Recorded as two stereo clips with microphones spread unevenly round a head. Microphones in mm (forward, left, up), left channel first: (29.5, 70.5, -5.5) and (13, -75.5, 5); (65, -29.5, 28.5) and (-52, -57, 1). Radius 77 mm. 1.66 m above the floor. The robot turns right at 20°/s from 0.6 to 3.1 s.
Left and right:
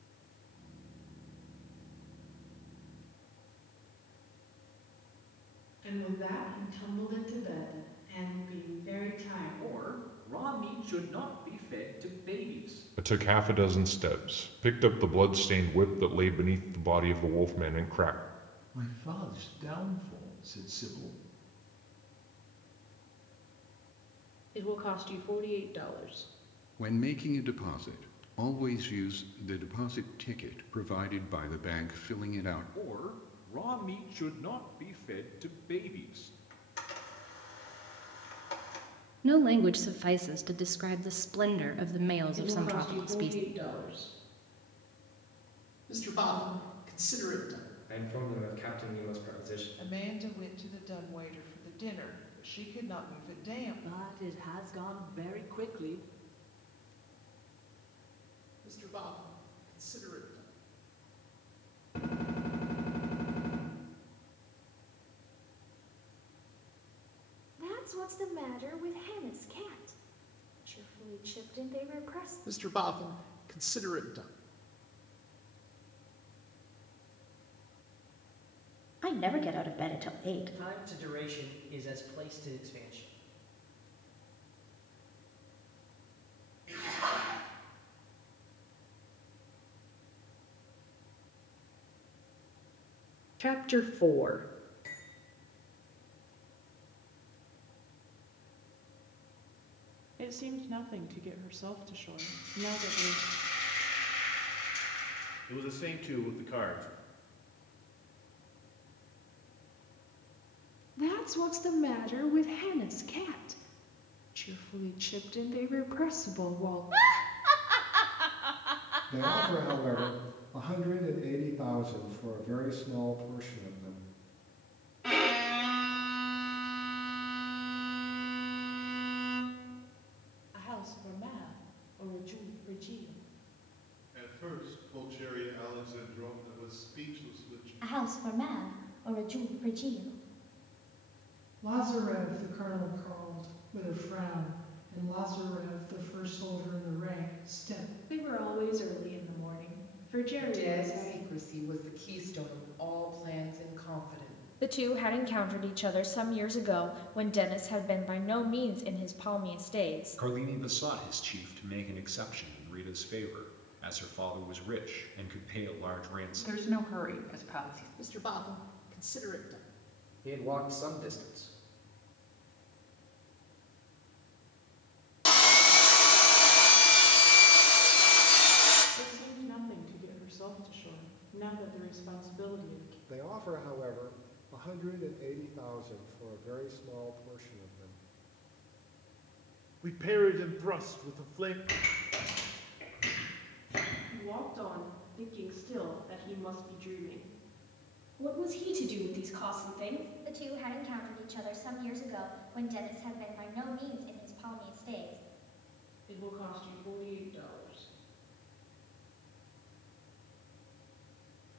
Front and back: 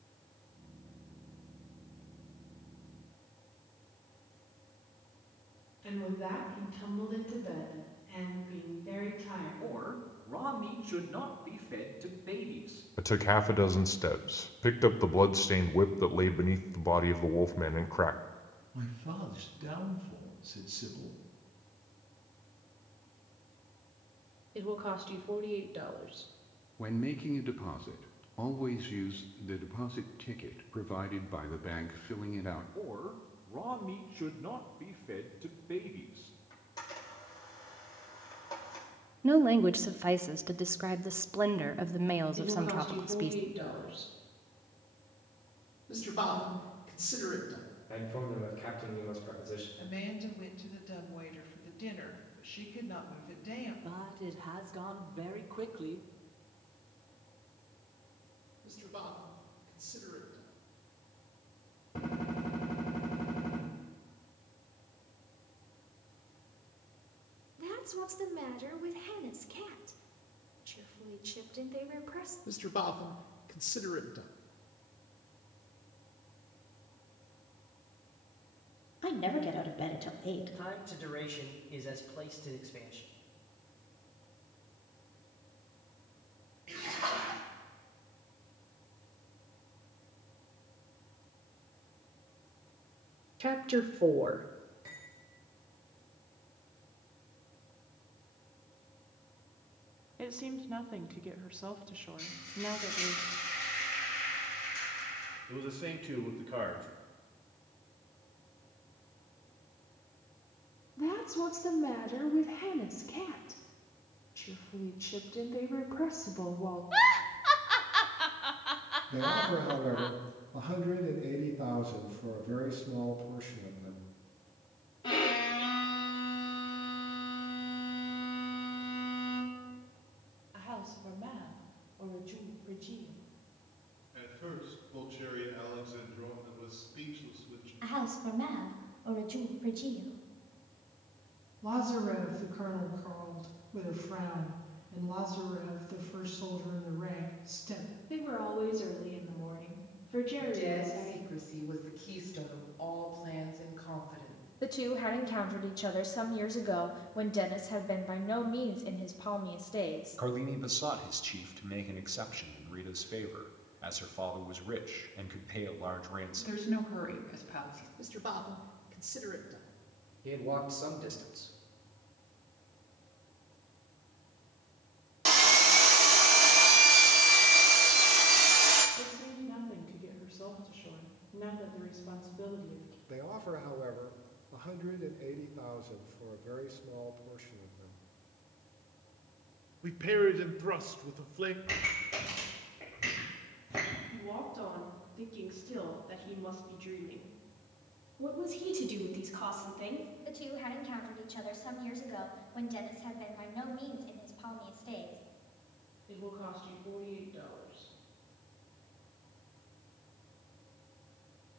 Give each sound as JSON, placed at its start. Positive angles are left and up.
{"t": 5.8, "sound": "a woman speaking", "azimuth_deg": 95, "distance_m": 6.5}
{"t": 9.6, "sound": "a man speaking", "azimuth_deg": -100, "distance_m": 3.5}
{"t": 13.0, "sound": "a man speaking", "azimuth_deg": -55, "distance_m": 0.6}
{"t": 18.7, "sound": "a man speaking", "azimuth_deg": -165, "distance_m": 2.0}
{"t": 24.6, "sound": "a woman speaking", "azimuth_deg": 135, "distance_m": 0.8}
{"t": 26.8, "sound": "a man speaking", "azimuth_deg": 80, "distance_m": 0.5}
{"t": 32.8, "sound": "a man speaking", "azimuth_deg": 110, "distance_m": 0.6}
{"t": 36.5, "sound": "a camera shutter", "azimuth_deg": 75, "distance_m": 1.4}
{"t": 39.2, "sound": "a woman speaking", "azimuth_deg": -95, "distance_m": 0.6}
{"t": 42.4, "sound": "a woman speaking", "azimuth_deg": -135, "distance_m": 5.5}
{"t": 45.9, "sound": "a man speaking", "azimuth_deg": 70, "distance_m": 3.0}
{"t": 47.9, "sound": "a man speaking", "azimuth_deg": 80, "distance_m": 4.5}
{"t": 49.8, "sound": "a woman speaking", "azimuth_deg": 25, "distance_m": 1.6}
{"t": 53.8, "sound": "a man speaking", "azimuth_deg": -120, "distance_m": 1.1}
{"t": 58.6, "sound": "a man speaking", "azimuth_deg": -170, "distance_m": 6.0}
{"t": 62.0, "sound": "a gunshot", "azimuth_deg": 65, "distance_m": 3.0}
{"t": 67.6, "sound": "a woman speaking", "azimuth_deg": -175, "distance_m": 0.8}
{"t": 72.5, "sound": "a man speaking", "azimuth_deg": -5, "distance_m": 0.6}
{"t": 79.0, "sound": "a woman speaking", "azimuth_deg": 5, "distance_m": 1.0}
{"t": 80.5, "sound": "a man speaking", "azimuth_deg": -65, "distance_m": 1.8}
{"t": 86.7, "sound": "a splash", "azimuth_deg": -170, "distance_m": 4.0}
{"t": 93.4, "sound": "a woman speaking", "azimuth_deg": 135, "distance_m": 0.6}
{"t": 94.8, "sound": "cutlery clinking", "azimuth_deg": 125, "distance_m": 2.5}
{"t": 100.2, "sound": "a woman speaking", "azimuth_deg": -80, "distance_m": 0.9}
{"t": 102.2, "sound": "frying", "azimuth_deg": 85, "distance_m": 3.0}
{"t": 105.5, "sound": "a man speaking", "azimuth_deg": 130, "distance_m": 1.1}
{"t": 111.0, "sound": "a woman speaking", "azimuth_deg": 75, "distance_m": 0.7}
{"t": 116.9, "sound": "a giggle", "azimuth_deg": -50, "distance_m": 0.5}
{"t": 119.1, "sound": "a man speaking", "azimuth_deg": 175, "distance_m": 2.0}
{"t": 125.0, "sound": "a violin", "azimuth_deg": -10, "distance_m": 1.0}
{"t": 130.5, "sound": "a woman speaking", "azimuth_deg": 135, "distance_m": 1.9}
{"t": 134.1, "sound": "a man speaking", "azimuth_deg": -150, "distance_m": 5.5}
{"t": 137.8, "sound": "a woman speaking", "azimuth_deg": 175, "distance_m": 1.9}
{"t": 141.6, "sound": "a woman speaking", "azimuth_deg": -110, "distance_m": 2.5}
{"t": 148.1, "sound": "a woman speaking", "azimuth_deg": 65, "distance_m": 3.0}
{"t": 150.4, "sound": "a woman speaking", "azimuth_deg": 50, "distance_m": 2.5}
{"t": 154.6, "sound": "a woman speaking", "azimuth_deg": 40, "distance_m": 0.7}
{"t": 160.2, "sound": "a man speaking", "azimuth_deg": -105, "distance_m": 1.3}
{"t": 166.4, "sound": "a woman speaking", "azimuth_deg": 5, "distance_m": 1.6}
{"t": 168.0, "sound": "a man speaking", "azimuth_deg": 145, "distance_m": 0.9}
{"t": 170.2, "sound": "a man speaking", "azimuth_deg": -170, "distance_m": 1.9}
{"t": 175.2, "sound": "sawing", "azimuth_deg": 140, "distance_m": 0.8}
{"t": 179.0, "sound": "a woman speaking", "azimuth_deg": 80, "distance_m": 1.7}
{"t": 183.1, "sound": "a man speaking", "azimuth_deg": -165, "distance_m": 1.1}
{"t": 189.8, "sound": "a man speaking", "azimuth_deg": -170, "distance_m": 0.7}
{"t": 191.7, "sound": "a pop", "azimuth_deg": 120, "distance_m": 3.0}
{"t": 194.1, "sound": "a woman speaking", "azimuth_deg": -170, "distance_m": 4.0}
{"t": 198.2, "sound": "a woman speaking", "azimuth_deg": -150, "distance_m": 3.5}
{"t": 200.2, "sound": "a woman speaking", "azimuth_deg": -40, "distance_m": 2.5}
{"t": 206.1, "sound": "a woman speaking", "azimuth_deg": 135, "distance_m": 6.0}